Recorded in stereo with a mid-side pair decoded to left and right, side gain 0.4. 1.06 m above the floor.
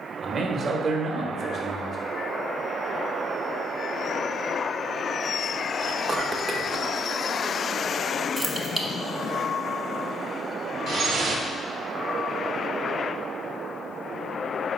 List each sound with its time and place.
0.2 s a man speaking: 55° right, 1.0 m
5.8 s whispering: 50° right, 0.8 m
8.4 s keys jangling: 25° right, 0.9 m
10.9 s dripping: 60° right, 1.0 m